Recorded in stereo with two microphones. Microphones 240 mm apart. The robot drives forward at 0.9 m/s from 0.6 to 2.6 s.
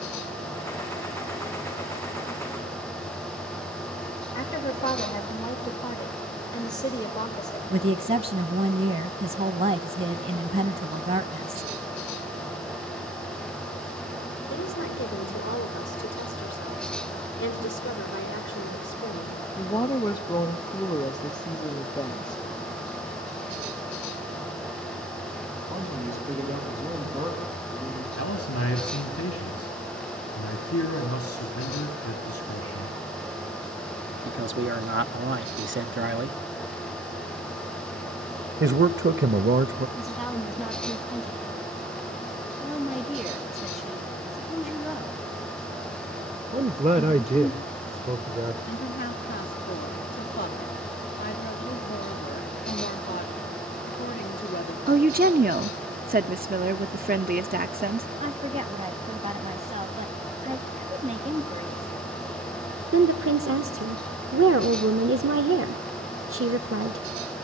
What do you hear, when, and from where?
4.3 s a woman speaking: 15° left (ahead or behind), 5 m
7.7 s a woman speaking: 45° right (ahead or behind), 1.1 m
14.5 s a woman speaking: 55° left (ahead or behind), 4 m
19.6 s a woman speaking: 15° left (ahead or behind), 1.4 m
25.7 s a man speaking: 30° right (ahead or behind), 6.5 m
28.2 s a man speaking: 75° left (ahead or behind), 2.5 m
34.2 s a man speaking: 55° right (ahead or behind), 1.0 m
38.6 s a man speaking: 50° right (ahead or behind), 0.7 m
40.0 s a woman speaking: centre (ahead or behind), 3 m
46.5 s a man speaking: 25° right (ahead or behind), 0.7 m
48.7 s a woman speaking: 35° left (ahead or behind), 2.5 m
54.9 s a woman speaking: 40° right (ahead or behind), 0.8 m
58.2 s a woman speaking: 30° right (ahead or behind), 1.1 m
62.9 s a woman speaking: 65° right (ahead or behind), 0.8 m